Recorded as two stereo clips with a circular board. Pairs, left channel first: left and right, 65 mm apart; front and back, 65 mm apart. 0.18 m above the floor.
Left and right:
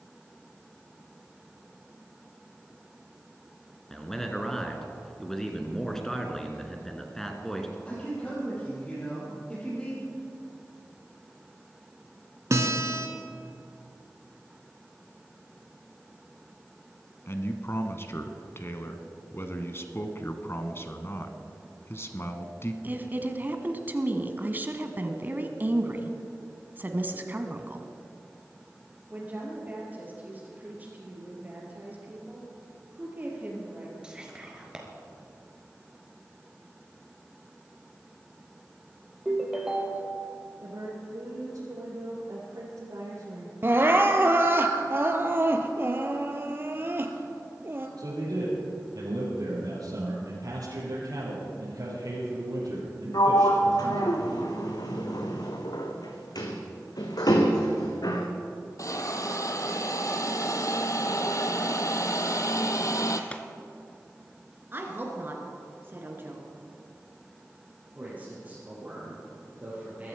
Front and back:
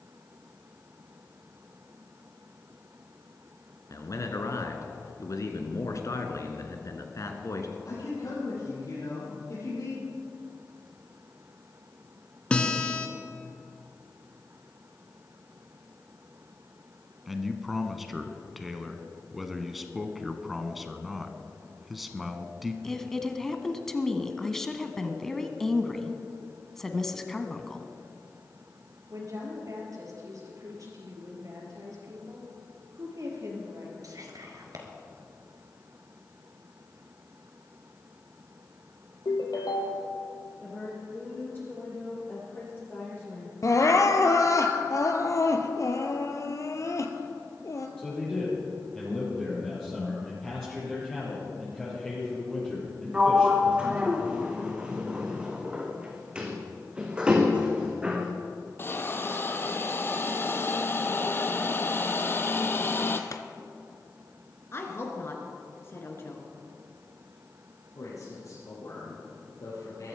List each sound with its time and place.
3.9 s a man speaking: 10° left, 1.9 m
7.8 s a man speaking: 15° left, 6 m
12.5 s a guitar: 70° right, 1.8 m
17.3 s a man speaking: 90° left, 1.2 m
22.8 s a woman speaking: 75° right, 1.2 m
29.1 s a woman speaking: 150° right, 4.5 m
34.0 s whispering: 165° right, 3 m
39.2 s a ringtone: 10° right, 3 m
40.6 s a woman speaking: 60° right, 7.5 m
43.6 s crying: 35° right, 1.5 m
48.0 s a man speaking: 80° right, 6 m
53.1 s a sliding door: 105° left, 2 m
58.8 s a hiss: 55° left, 1.2 m
63.3 s a pop: 20° left, 0.9 m
64.7 s a woman speaking: 40° right, 3 m
68.0 s a man speaking: 30° right, 6 m